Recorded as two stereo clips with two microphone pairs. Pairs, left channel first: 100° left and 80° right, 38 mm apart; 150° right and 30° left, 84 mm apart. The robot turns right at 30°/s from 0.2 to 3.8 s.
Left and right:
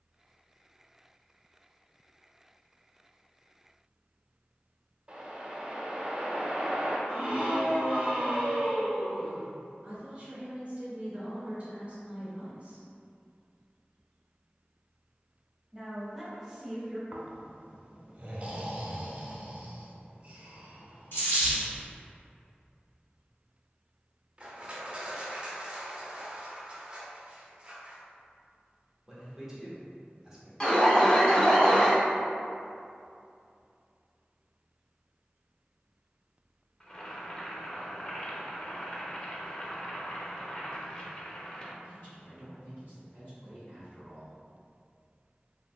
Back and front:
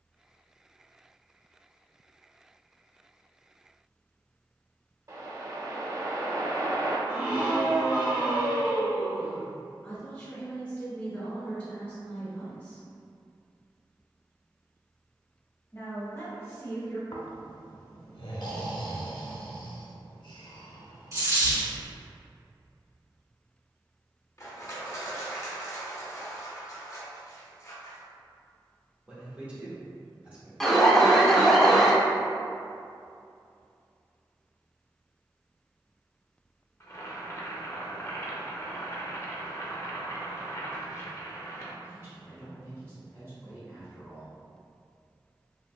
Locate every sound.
5.1 s a whoosh: 20° right, 0.6 m
7.1 s a scream: 35° right, 1.0 m
9.8 s a woman speaking: 90° right, 1.4 m
15.7 s a woman speaking: 150° right, 1.1 m
17.1 s snoring: 135° right, 0.7 m
21.1 s a dropped coin: 80° left, 1.8 m
24.4 s crushing: 125° right, 0.6 m
29.1 s a man speaking: 20° right, 0.9 m
30.6 s an alarm: 125° left, 0.6 m
36.8 s boiling: 160° left, 0.6 m
41.8 s a man speaking: 85° left, 1.9 m